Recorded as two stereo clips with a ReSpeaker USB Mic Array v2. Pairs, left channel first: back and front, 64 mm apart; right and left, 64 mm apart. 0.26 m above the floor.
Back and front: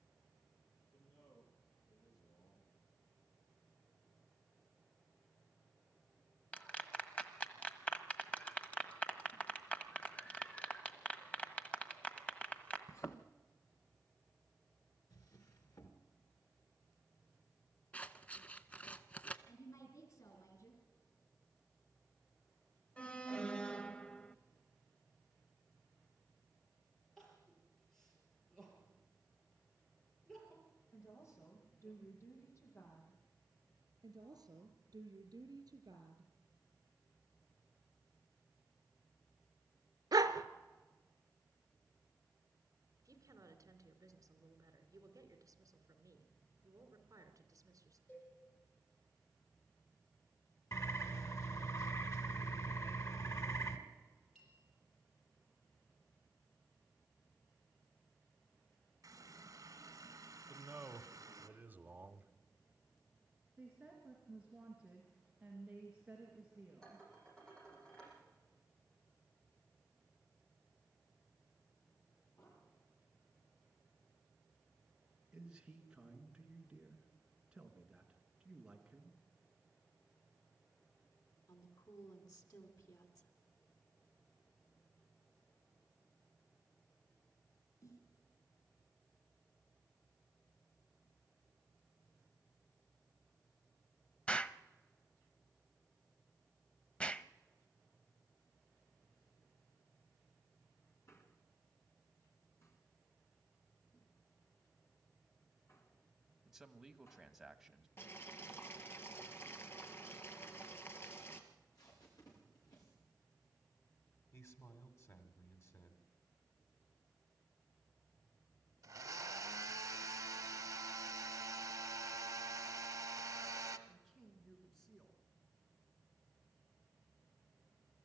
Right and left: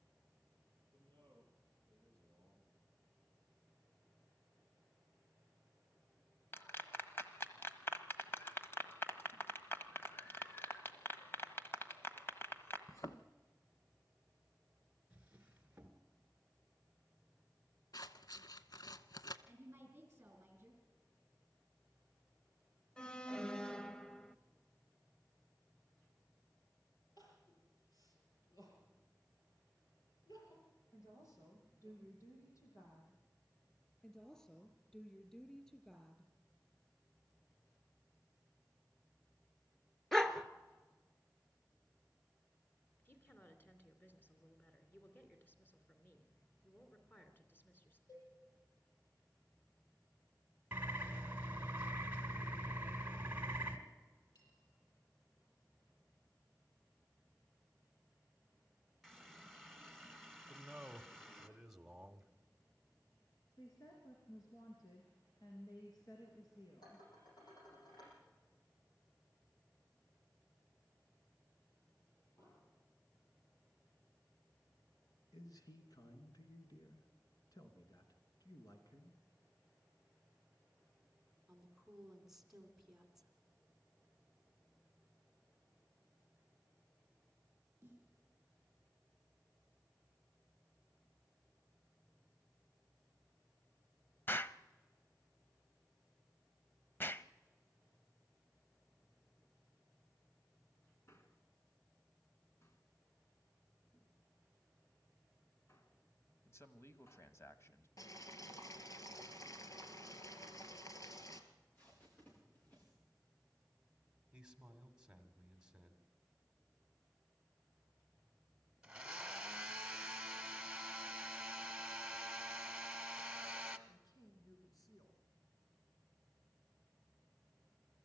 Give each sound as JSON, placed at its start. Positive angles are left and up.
{"t": 0.9, "sound": "a man speaking", "azimuth_deg": -155, "distance_m": 5.0}
{"t": 6.5, "sound": "a clap", "azimuth_deg": -120, "distance_m": 1.3}
{"t": 12.9, "sound": "a thud", "azimuth_deg": -130, "distance_m": 1.2}
{"t": 15.1, "sound": "a drawer", "azimuth_deg": 160, "distance_m": 1.8}
{"t": 17.9, "sound": "scissors", "azimuth_deg": -110, "distance_m": 0.7}
{"t": 19.5, "sound": "a woman speaking", "azimuth_deg": 155, "distance_m": 4.0}
{"t": 23.0, "sound": "an alarm", "azimuth_deg": -145, "distance_m": 0.6}
{"t": 27.2, "sound": "crying", "azimuth_deg": -95, "distance_m": 7.0}
{"t": 30.9, "sound": "a woman speaking", "azimuth_deg": -130, "distance_m": 7.0}
{"t": 34.0, "sound": "a woman speaking", "azimuth_deg": -10, "distance_m": 3.5}
{"t": 40.1, "sound": "a dog barking", "azimuth_deg": -5, "distance_m": 1.1}
{"t": 43.0, "sound": "a woman speaking", "azimuth_deg": -30, "distance_m": 3.0}
{"t": 48.1, "sound": "a cowbell", "azimuth_deg": -110, "distance_m": 9.5}
{"t": 50.7, "sound": "a bird", "azimuth_deg": 155, "distance_m": 1.9}
{"t": 54.4, "sound": "a bell", "azimuth_deg": -80, "distance_m": 8.5}
{"t": 59.0, "sound": "a running tap", "azimuth_deg": -5, "distance_m": 1.7}
{"t": 60.5, "sound": "a man speaking", "azimuth_deg": 15, "distance_m": 1.0}
{"t": 63.6, "sound": "a woman speaking", "azimuth_deg": -75, "distance_m": 3.0}
{"t": 66.8, "sound": "dishes clattering", "azimuth_deg": -100, "distance_m": 7.5}
{"t": 72.4, "sound": "an explosion", "azimuth_deg": -135, "distance_m": 7.5}
{"t": 75.3, "sound": "a man speaking", "azimuth_deg": -80, "distance_m": 2.5}
{"t": 81.5, "sound": "a woman speaking", "azimuth_deg": 175, "distance_m": 3.0}
{"t": 87.8, "sound": "a snare drum", "azimuth_deg": 155, "distance_m": 4.0}
{"t": 94.3, "sound": "an explosion", "azimuth_deg": -120, "distance_m": 0.6}
{"t": 101.1, "sound": "a man speaking", "azimuth_deg": -135, "distance_m": 2.5}
{"t": 106.5, "sound": "a man speaking", "azimuth_deg": -85, "distance_m": 1.2}
{"t": 108.0, "sound": "boiling", "azimuth_deg": -125, "distance_m": 1.8}
{"t": 111.5, "sound": "tape being pulled", "azimuth_deg": -150, "distance_m": 9.0}
{"t": 114.3, "sound": "a man speaking", "azimuth_deg": 160, "distance_m": 1.9}
{"t": 118.8, "sound": "a blender", "azimuth_deg": 15, "distance_m": 1.1}
{"t": 123.9, "sound": "a woman speaking", "azimuth_deg": -95, "distance_m": 3.5}